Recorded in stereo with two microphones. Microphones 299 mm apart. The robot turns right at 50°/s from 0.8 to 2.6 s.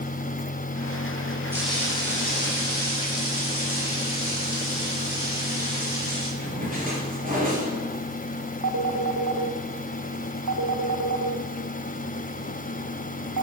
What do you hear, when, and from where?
1.5 s frying: 5° right, 4 m; by 6.3 s 45° left, 4 m
6.4 s a splash: 30° right (ahead or behind), 4 m
8.6 s a phone ringing: 80° right, 1.1 m